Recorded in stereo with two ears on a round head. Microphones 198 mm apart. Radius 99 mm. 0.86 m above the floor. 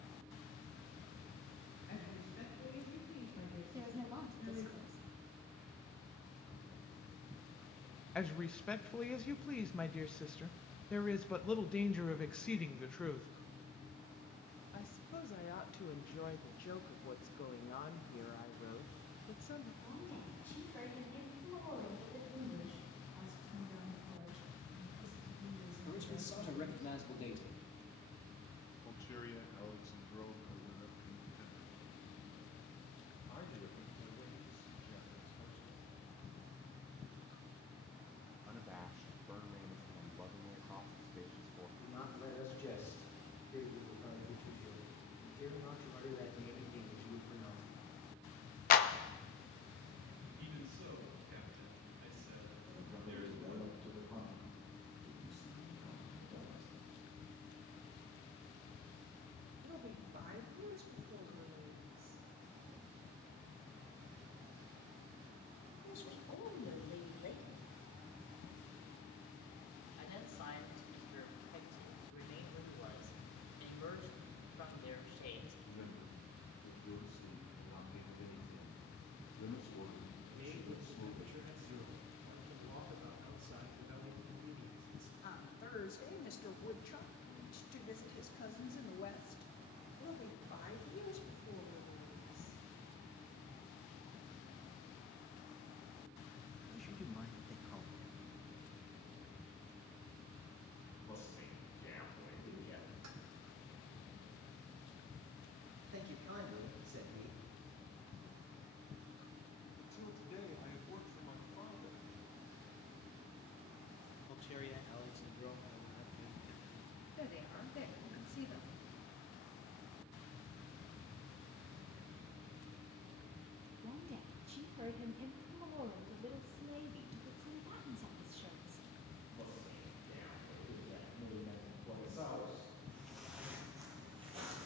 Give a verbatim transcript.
As respectfully as you please, my dear sister. There is but little danger of exceeding the truth. I suppose I ought to enjoy the joke of what's going on here, I wrote, but some... Oh, she's writing in fluorinated English, asked Madame Defarge, first with such a recognizable dating. Pulcheria Alexandrovna lit up contentedly. Hardly a thing to raise, Jeffrey's hostess. Unabashed, Fern Ramsden lovingly across the spacious floor. Do not let us jest. Here you will find your tutor. Fear not to utter that name again as you have pronounced it. Even so, Captain, I said, the brother is well up to the climb. Can you see him coming to dusk? It'll be five years before he leaves. This was only a lady lately. I then signed to Mister Peggotty to remain where he was, and emerged from their shades. Remember, if you go to sleep, do not think of anything. Limits word. The age of the temperature at zero. One can walk about outside without inconveniences. On Thursday, Mister Woodchuck went to visit his cousins in the West. It'll be five years before he leaves. Should you mind if they call me? The same damn way again. Thank you kindly, said he. Until today, I have worked for my father. Pulcheria Alexandrovna lit up contentedly. There they are. There, you can see them. One day, she heard him imploring the little slavey to put some buttons on his shirts. The same damn way again. Maybe meant for his house.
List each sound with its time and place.
1.9 s a woman speaking: 55° left (ahead or behind), 3.5 m; by 4.7 s 30° left (ahead or behind), 4 m
3.7 s a woman speaking: 15° right (ahead or behind), 1.8 m
8.2 s a woman speaking: 5° left (ahead or behind), 0.6 m
14.7 s a woman speaking: 40° left (ahead or behind), 0.5 m
19.8 s a woman speaking: 10° left (ahead or behind), 7 m
22.3 s a woman speaking: 5° right (ahead or behind), 5.5 m
25.9 s a man speaking: 30° left (ahead or behind), 1.9 m
28.8 s a man speaking: 15° left (ahead or behind), 1.1 m
33.3 s a man speaking: 25° left (ahead or behind), 1.1 m
38.4 s a man speaking: 5° right (ahead or behind), 0.6 m
41.8 s a man speaking: 10° left (ahead or behind), 3 m
48.7 s a clap: 40° left (ahead or behind), 0.7 m
50.4 s a man speaking: 60° right (ahead or behind), 4 m
52.6 s a man speaking: centre (ahead or behind), 7 m
59.6 s a woman speaking: 45° right (ahead or behind), 1.9 m
65.8 s a woman speaking: 80° left, 2.5 m
70.0 s a man speaking: 80° left, 1.9 m
75.7 s a man speaking: 70° left (ahead or behind), 3 m
80.3 s a man speaking: 75° right (ahead or behind), 4 m
85.2 s a woman speaking: 40° left (ahead or behind), 1.3 m
90.0 s a woman speaking: 40° left (ahead or behind), 2.5 m
96.7 s a man speaking: centre (ahead or behind), 0.5 m
101.0 s a man speaking: 15° left (ahead or behind), 5.5 m
103.0 s keys jangling: 85° right, 1.9 m
105.9 s a man speaking: 70° right (ahead or behind), 3 m
109.8 s a man speaking: 30° left (ahead or behind), 1.8 m
114.3 s a man speaking: 30° left (ahead or behind), 0.8 m
117.2 s a woman speaking: 45° left (ahead or behind), 1.7 m
123.8 s a woman speaking: 30° right (ahead or behind), 1.1 m
129.3 s a man speaking: 15° left (ahead or behind), 5.5 m
132.8 s footsteps: 10° left (ahead or behind), 1.3 m; by 134.7 s 30° right (ahead or behind), 1.7 m